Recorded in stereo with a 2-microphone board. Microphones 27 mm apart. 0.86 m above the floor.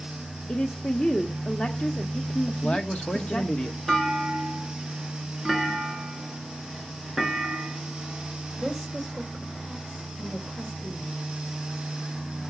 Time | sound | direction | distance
0.5 | a woman speaking | 50° left (ahead or behind) | 1.2 m
2.5 | a man speaking | 35° left (ahead or behind) | 1.4 m
3.9 | a clunk | centre (ahead or behind) | 2.5 m
8.6 | a woman speaking | 5° left (ahead or behind) | 2.5 m